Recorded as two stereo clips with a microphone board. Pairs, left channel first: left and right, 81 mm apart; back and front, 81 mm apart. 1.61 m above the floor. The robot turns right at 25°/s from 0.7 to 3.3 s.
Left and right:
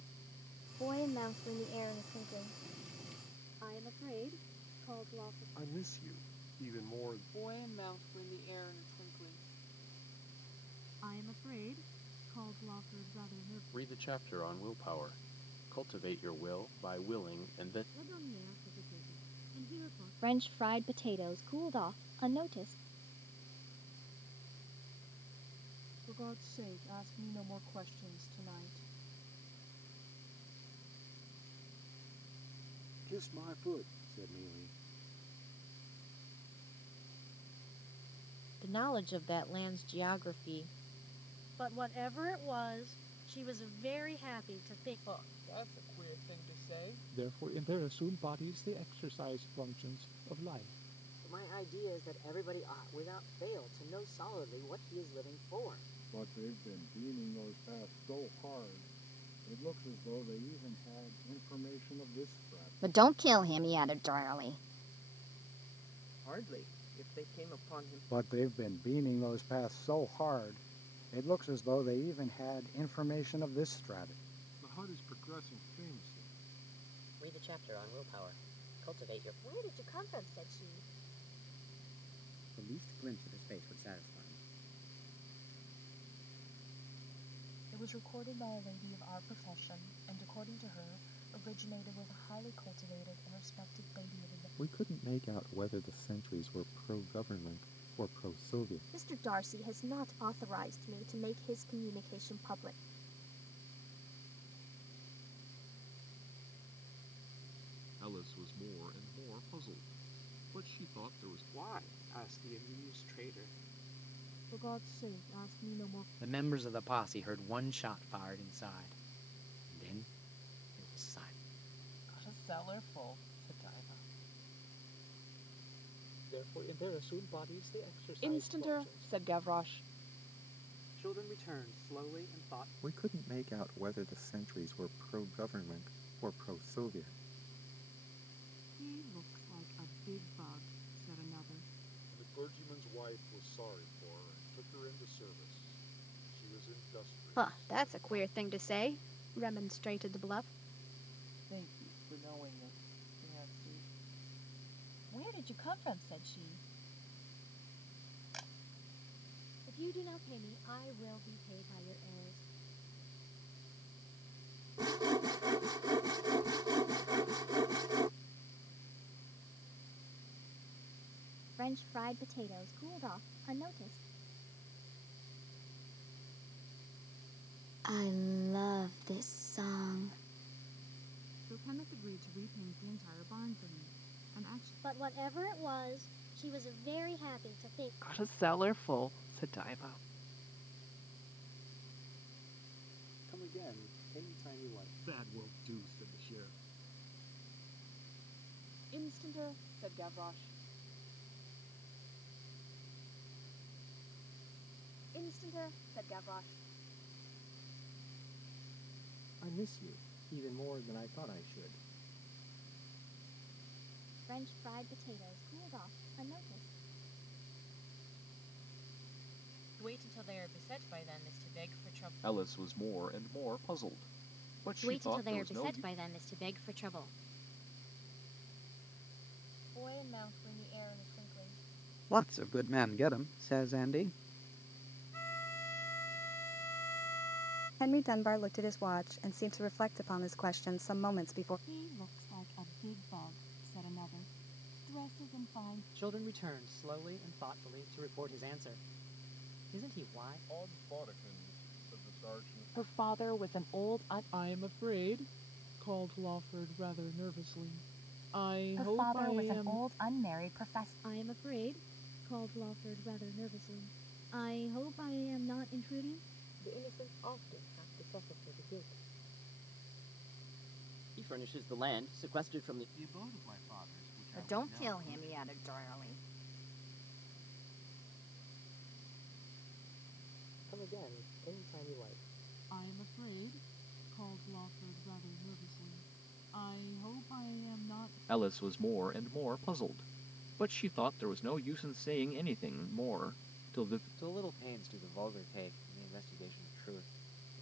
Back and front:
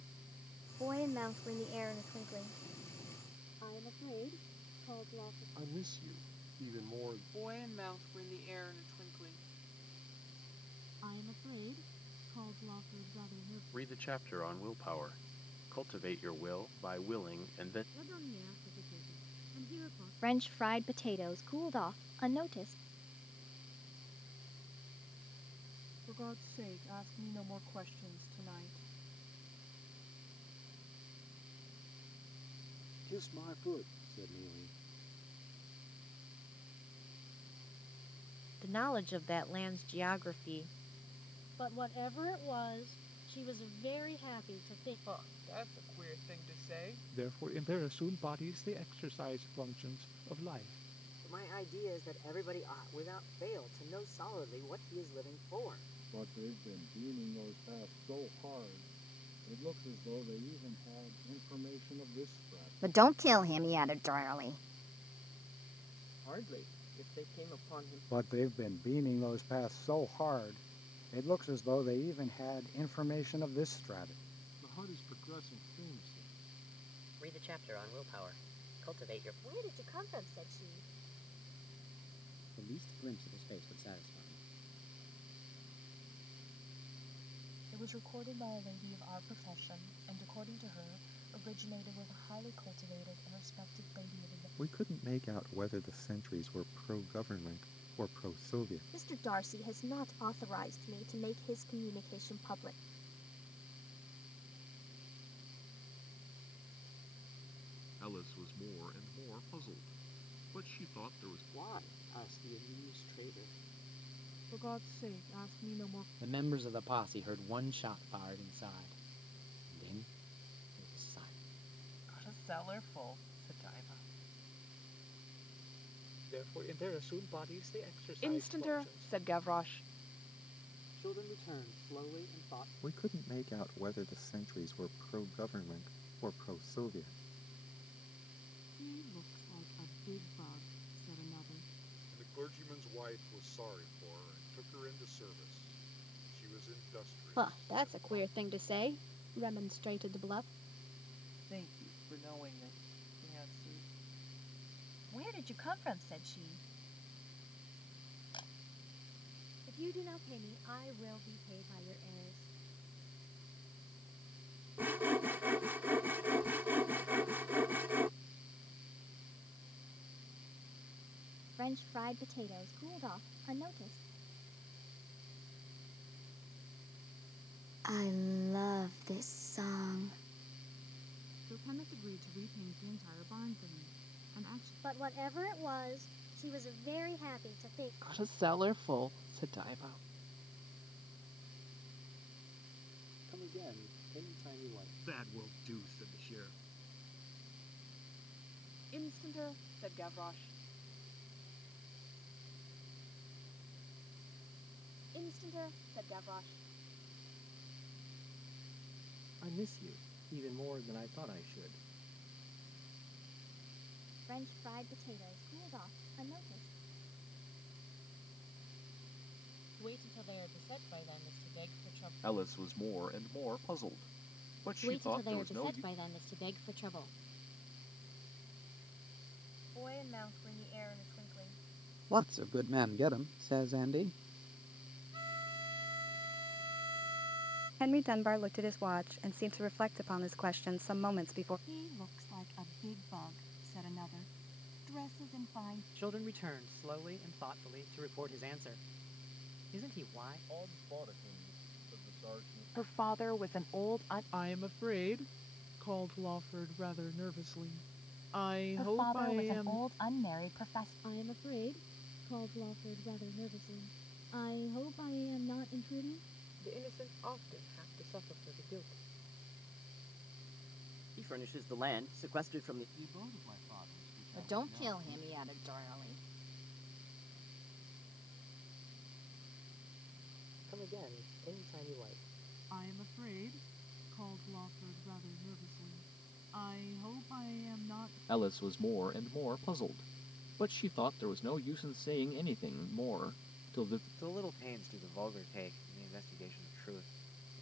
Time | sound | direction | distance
0.8 | a woman speaking | 55° left | ?
3.6 | a woman speaking | 160° right | ?
5.5 | a man speaking | 30° left | ?
7.3 | a woman speaking | 90° left | ?
11.0 | a woman speaking | 30° right | ?
13.7 | a man speaking | 105° left | ?
17.9 | a woman speaking | 65° right | ?
20.2 | a woman speaking | 100° right | ?
26.1 | a woman speaking | 70° right | ?
33.1 | a man speaking | 140° right | ?
38.6 | a woman speaking | 105° left | ?
41.6 | a woman speaking | 170° right | ?
45.1 | a woman speaking | 80° left | ?
47.1 | a man speaking | 80° right | ?
51.2 | a man speaking | 125° left | ?
56.1 | a man speaking | 35° left | ?
62.8 | a woman speaking | 55° right | ?
66.2 | a woman speaking | 150° left | ?
68.1 | a man speaking | 135° left | ?
74.6 | a man speaking | 165° left | ?
77.2 | a man speaking | 75° right | ?
79.4 | a woman speaking | 50° left | ?
82.6 | a man speaking | 160° right | ?
87.7 | a woman speaking | 45° left | ?
94.6 | a man speaking | 95° left | ?
98.9 | a woman speaking | 135° right | ?
108.0 | a man speaking | 105° right | ?
111.5 | a woman speaking | 170° left | ?
114.5 | a woman speaking | 105° left | ?
116.2 | a man speaking | 10° right | ?
122.1 | a woman speaking | 105° left | ?
126.3 | a man speaking | 100° left | ?
128.2 | a woman speaking | 105° right | ?
131.0 | a man speaking | straight behind | ?
132.8 | a man speaking | 150° right | ?
138.8 | a woman speaking | 165° right | ?
142.1 | a man speaking | 90° left | ?
147.4 | a woman speaking | 10° left | ?
151.5 | a woman speaking | 85° right | ?
155.1 | a woman speaking | 85° left | ?
158.3 | a camera shutter | 175° left | ?
159.7 | a woman speaking | 60° left | ?
164.8 | sawing | 65° right | ?
171.6 | a woman speaking | 45° right | ?
177.8 | a woman speaking | 50° right | ?
181.5 | a woman speaking | 45° right | ?
184.8 | a woman speaking | 55° right | ?
188.0 | a woman speaking | 20° left | ?
193.3 | a man speaking | 40° left | ?
195.0 | a man speaking | 95° right | ?
198.9 | a woman speaking | 105° right | ?
205.1 | a woman speaking | 35° left | ?
209.4 | a man speaking | 60° left | ?
214.3 | a woman speaking | 50° right | ?
219.8 | a woman speaking | straight behind | ?
222.2 | a man speaking | 125° left | ?
224.8 | a woman speaking | 175° left | ?
229.8 | a woman speaking | 115° left | ?
232.1 | a man speaking | 15° left | ?
235.1 | a violin | 30° left | ?
237.8 | a woman speaking | 60° left | ?
241.7 | a woman speaking | 90° left | ?
245.9 | a man speaking | 70° right | ?
250.5 | a man speaking | 20° left | ?
252.8 | a woman speaking | 110° left | ?
254.3 | a woman speaking | 85° right | ?
258.8 | a woman speaking | 145° right | ?
261.0 | a woman speaking | 175° right | ?
266.6 | a woman speaking | 85° left | ?
271.2 | a man speaking | 60° right | ?
272.9 | a man speaking | 20° right | ?
274.4 | a woman speaking | 30° left | ?
280.7 | a man speaking | 55° left | ?
282.7 | a woman speaking | 65° left | ?
288.3 | a man speaking | 165° left | ?
294.2 | a man speaking | 120° left | ?